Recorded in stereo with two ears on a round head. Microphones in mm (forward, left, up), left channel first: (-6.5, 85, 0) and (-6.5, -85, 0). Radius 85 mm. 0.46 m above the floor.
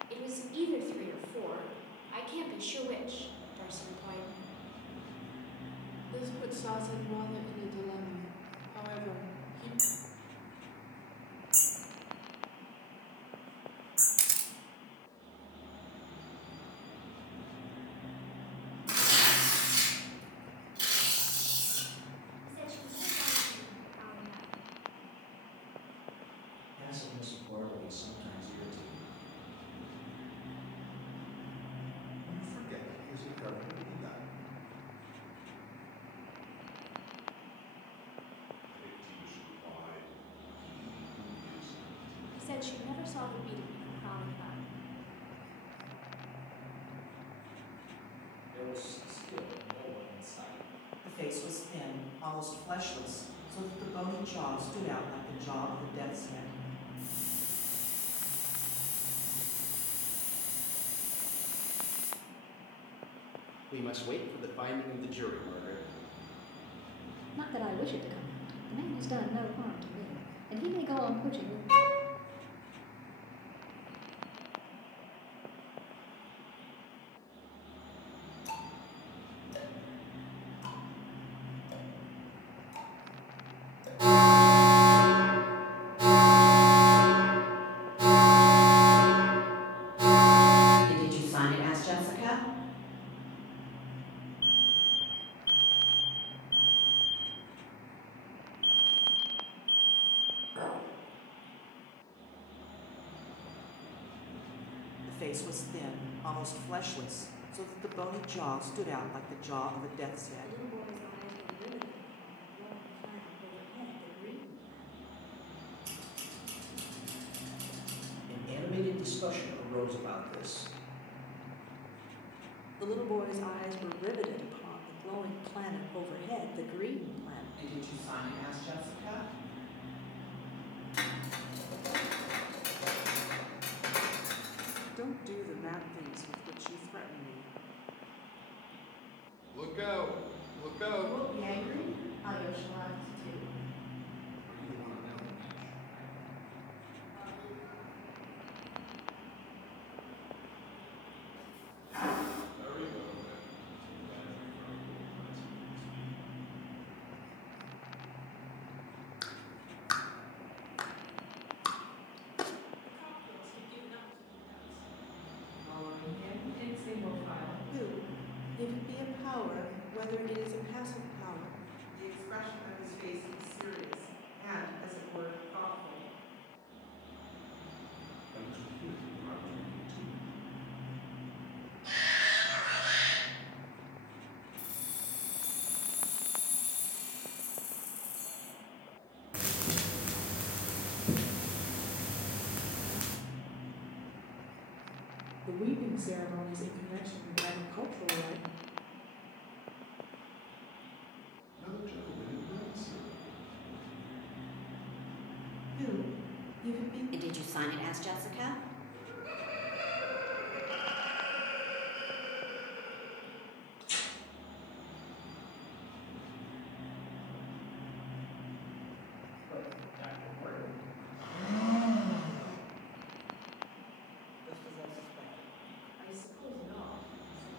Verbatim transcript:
It was either three or four. I can't be sure which, Darcy replied. This put Sergeant Warner in a dilemma. However, he... Passing this orderly is sometimes irritating. You forget he is a government guy. He said she never saw the beating before crawling about. There was still no one in sight. The face was thin, almost fleshless, so that the bony jaw stood out like the jaw of the death's head. We must wait for the finding of the jury, Margaret. Not that I wish it to come out. The man has done no harm to me, and he may go on pushing me. The face was thin, almost fleshless, so that the bony jaw stood out like the jaw of a death's head. The little boy's eyes were riveted upon the long time overhead that reading. An animated discussion arose about this. The little boy's eyes were riveted upon the glowing planet overhead, the green planet. And did you sign it, asked Jessica? Don't do the mad things with which you threaten me. Look out! Look out! You won't be angry. Alyosha will have to do. Or you want to know? Very well, then. If it be a power, whether it is a passive power, the expression of his face is serious and, as it were, thoughtful. The weeping ceremonies in connection with agricultural life. Another gentleman in France. Who? You have been. Did you sign it, asked Jessica?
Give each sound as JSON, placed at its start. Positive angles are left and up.
{"t": 0.1, "sound": "a woman speaking", "side_deg": -40, "distance_m": 1.3}
{"t": 6.1, "sound": "a woman speaking", "side_deg": 25, "distance_m": 1.3}
{"t": 9.8, "sound": "hammering", "side_deg": -15, "distance_m": 1.9}
{"t": 14.2, "sound": "a camera shutter", "side_deg": -50, "distance_m": 0.7}
{"t": 18.9, "sound": "tearing paper", "side_deg": -25, "distance_m": 2.5}
{"t": 22.4, "sound": "a woman speaking", "side_deg": -60, "distance_m": 2.5}
{"t": 26.8, "sound": "a man speaking", "side_deg": -45, "distance_m": 3.0}
{"t": 32.2, "sound": "a man speaking", "side_deg": -15, "distance_m": 2.0}
{"t": 38.7, "sound": "a man speaking", "side_deg": -55, "distance_m": 1.9}
{"t": 42.4, "sound": "a woman speaking", "side_deg": 30, "distance_m": 0.9}
{"t": 48.5, "sound": "a man speaking", "side_deg": -45, "distance_m": 3.5}
{"t": 51.0, "sound": "a man speaking", "side_deg": 15, "distance_m": 2.5}
{"t": 57.0, "sound": "a hiss", "side_deg": 40, "distance_m": 2.0}
{"t": 63.7, "sound": "a man speaking", "side_deg": 30, "distance_m": 0.9}
{"t": 67.4, "sound": "a woman speaking", "side_deg": -25, "distance_m": 0.7}
{"t": 71.7, "sound": "a violin", "side_deg": 40, "distance_m": 1.2}
{"t": 78.5, "sound": "ticking", "side_deg": 60, "distance_m": 1.7}
{"t": 84.0, "sound": "an alarm", "side_deg": -25, "distance_m": 1.6}
{"t": 90.9, "sound": "a woman speaking", "side_deg": 35, "distance_m": 1.5}
{"t": 94.4, "sound": "a fire alarm", "side_deg": -20, "distance_m": 1.7}
{"t": 100.5, "sound": "a clink", "side_deg": -50, "distance_m": 3.0}
{"t": 105.1, "sound": "a man speaking", "side_deg": 15, "distance_m": 0.7}
{"t": 110.4, "sound": "a woman speaking", "side_deg": -40, "distance_m": 1.7}
{"t": 115.8, "sound": "scissors", "side_deg": -60, "distance_m": 3.5}
{"t": 118.3, "sound": "a man speaking", "side_deg": -40, "distance_m": 1.7}
{"t": 122.8, "sound": "a woman speaking", "side_deg": 25, "distance_m": 0.8}
{"t": 127.6, "sound": "a woman speaking", "side_deg": -30, "distance_m": 2.5}
{"t": 130.9, "sound": "dishes clattering", "side_deg": 55, "distance_m": 1.1}
{"t": 135.0, "sound": "a woman speaking", "side_deg": 15, "distance_m": 0.7}
{"t": 139.5, "sound": "a man speaking", "side_deg": 5, "distance_m": 1.5}
{"t": 141.0, "sound": "a woman speaking", "side_deg": 15, "distance_m": 3.5}
{"t": 144.5, "sound": "a man speaking", "side_deg": -35, "distance_m": 2.0}
{"t": 147.1, "sound": "a toilet flushing", "side_deg": 10, "distance_m": 1.9}
{"t": 152.5, "sound": "a man speaking", "side_deg": -35, "distance_m": 2.5}
{"t": 159.2, "sound": "a clap", "side_deg": 20, "distance_m": 0.6}
{"t": 162.8, "sound": "a woman speaking", "side_deg": 35, "distance_m": 3.0}
{"t": 165.6, "sound": "a woman speaking", "side_deg": -60, "distance_m": 2.5}
{"t": 167.7, "sound": "a woman speaking", "side_deg": 25, "distance_m": 1.0}
{"t": 171.9, "sound": "a woman speaking", "side_deg": -75, "distance_m": 4.0}
{"t": 178.3, "sound": "a man speaking", "side_deg": -40, "distance_m": 1.5}
{"t": 181.8, "sound": "a shout", "side_deg": -65, "distance_m": 3.0}
{"t": 184.6, "sound": "keys jangling", "side_deg": 55, "distance_m": 2.0}
{"t": 189.3, "sound": "a thud", "side_deg": -10, "distance_m": 1.1}
{"t": 195.4, "sound": "a woman speaking", "side_deg": -25, "distance_m": 0.8}
{"t": 197.4, "sound": "a clap", "side_deg": -45, "distance_m": 0.8}
{"t": 201.6, "sound": "a man speaking", "side_deg": 15, "distance_m": 3.5}
{"t": 205.8, "sound": "a woman speaking", "side_deg": 0, "distance_m": 2.5}
{"t": 207.1, "sound": "a woman speaking", "side_deg": -35, "distance_m": 0.9}
{"t": 208.9, "sound": "laughter", "side_deg": -30, "distance_m": 1.7}
{"t": 213.8, "sound": "tearing paper", "side_deg": 65, "distance_m": 3.0}
{"t": 219.5, "sound": "a man speaking", "side_deg": 40, "distance_m": 1.8}
{"t": 221.1, "sound": "a blender", "side_deg": 70, "distance_m": 1.7}
{"t": 224.4, "sound": "a man speaking", "side_deg": 0, "distance_m": 1.7}
{"t": 226.0, "sound": "a woman speaking", "side_deg": -10, "distance_m": 3.5}